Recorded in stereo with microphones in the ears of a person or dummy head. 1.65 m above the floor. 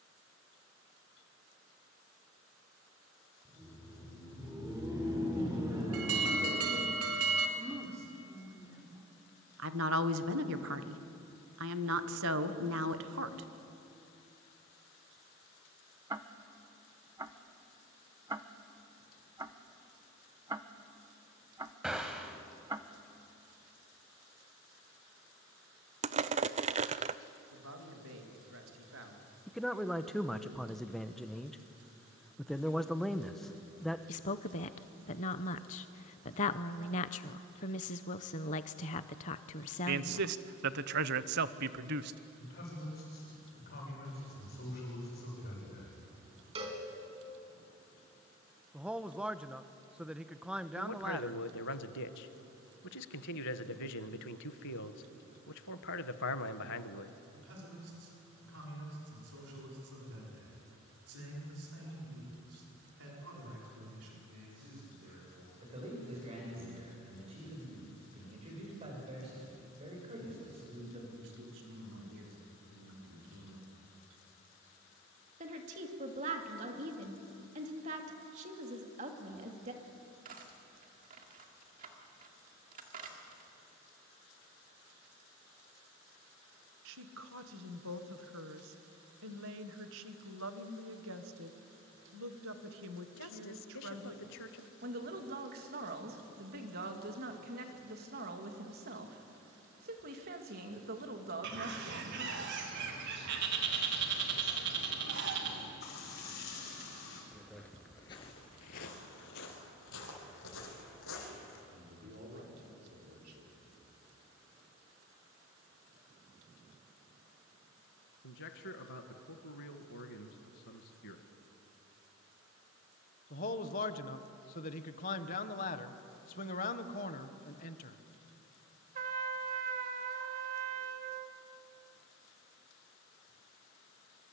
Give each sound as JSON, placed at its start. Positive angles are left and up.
{"t": 3.5, "sound": "laughter", "side_deg": -20, "distance_m": 7.0}
{"t": 5.9, "sound": "an alarm", "side_deg": -80, "distance_m": 3.0}
{"t": 7.6, "sound": "a woman speaking", "side_deg": -15, "distance_m": 4.0}
{"t": 9.6, "sound": "a woman speaking", "side_deg": -75, "distance_m": 1.3}
{"t": 16.1, "sound": "ticking", "side_deg": -15, "distance_m": 1.0}
{"t": 21.8, "sound": "a gunshot", "side_deg": -5, "distance_m": 2.0}
{"t": 26.0, "sound": "crushing", "side_deg": -30, "distance_m": 0.6}
{"t": 27.5, "sound": "a man speaking", "side_deg": -85, "distance_m": 2.5}
{"t": 29.5, "sound": "a man speaking", "side_deg": 5, "distance_m": 1.1}
{"t": 34.1, "sound": "a woman speaking", "side_deg": 40, "distance_m": 0.6}
{"t": 39.9, "sound": "a man speaking", "side_deg": -55, "distance_m": 0.8}
{"t": 42.4, "sound": "a man speaking", "side_deg": 50, "distance_m": 6.5}
{"t": 46.5, "sound": "a cowbell", "side_deg": -30, "distance_m": 3.0}
{"t": 48.7, "sound": "a man speaking", "side_deg": -5, "distance_m": 1.0}
{"t": 50.8, "sound": "a man speaking", "side_deg": 65, "distance_m": 1.1}
{"t": 57.3, "sound": "a man speaking", "side_deg": -85, "distance_m": 5.0}
{"t": 64.3, "sound": "a man speaking", "side_deg": -55, "distance_m": 9.5}
{"t": 65.6, "sound": "a man speaking", "side_deg": -30, "distance_m": 8.0}
{"t": 71.2, "sound": "a man speaking", "side_deg": -70, "distance_m": 4.0}
{"t": 75.4, "sound": "a woman speaking", "side_deg": -45, "distance_m": 2.5}
{"t": 80.2, "sound": "cutlery clinking", "side_deg": -45, "distance_m": 2.0}
{"t": 86.8, "sound": "a woman speaking", "side_deg": -75, "distance_m": 1.5}
{"t": 93.2, "sound": "a woman speaking", "side_deg": 70, "distance_m": 1.4}
{"t": 94.8, "sound": "a woman speaking", "side_deg": -50, "distance_m": 2.5}
{"t": 101.4, "sound": "a bird", "side_deg": -60, "distance_m": 2.5}
{"t": 105.8, "sound": "frying", "side_deg": 50, "distance_m": 5.5}
{"t": 107.3, "sound": "footsteps", "side_deg": -10, "distance_m": 1.8}
{"t": 111.7, "sound": "a man speaking", "side_deg": -55, "distance_m": 4.0}
{"t": 118.2, "sound": "a man speaking", "side_deg": 65, "distance_m": 1.2}
{"t": 123.3, "sound": "a man speaking", "side_deg": 45, "distance_m": 1.1}
{"t": 128.9, "sound": "a trumpet", "side_deg": -45, "distance_m": 1.2}